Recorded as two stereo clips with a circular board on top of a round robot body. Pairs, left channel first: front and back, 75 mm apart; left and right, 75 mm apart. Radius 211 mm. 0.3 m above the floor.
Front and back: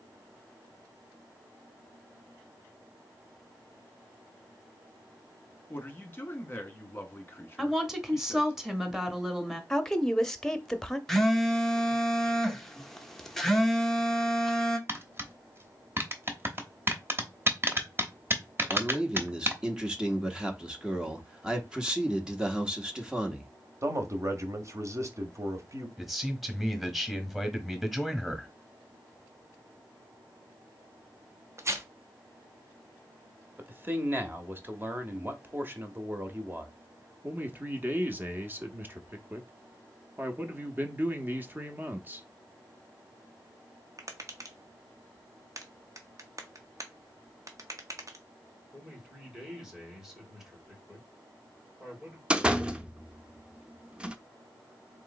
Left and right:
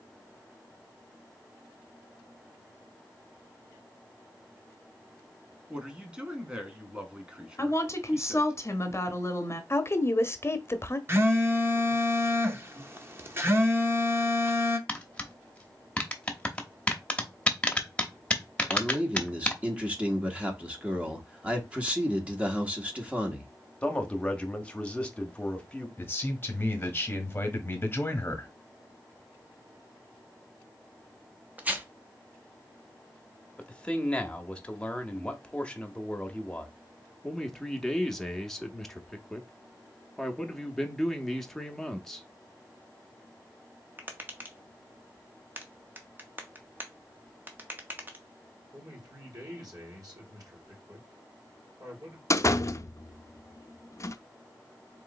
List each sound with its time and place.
5.7 s a man speaking: 30° right, 1.5 m
7.6 s a woman speaking: 100° left, 1.2 m
9.7 s a woman speaking: 80° left, 1.0 m
11.1 s a phone buzzing: 80° right, 1.1 m
14.9 s tapping: 155° left, 1.2 m
18.7 s a man speaking: 125° right, 1.2 m
23.8 s a man speaking: 160° left, 1.2 m
26.0 s a man speaking: 90° left, 1.4 m
31.6 s tearing paper: 150° right, 1.1 m
33.6 s a man speaking: 155° left, 1.2 m
37.2 s a man speaking: 170° left, 1.0 m
44.0 s tapping: 150° right, 1.1 m
48.7 s a man speaking: 100° right, 2.5 m
52.3 s a door slam: 110° left, 0.7 m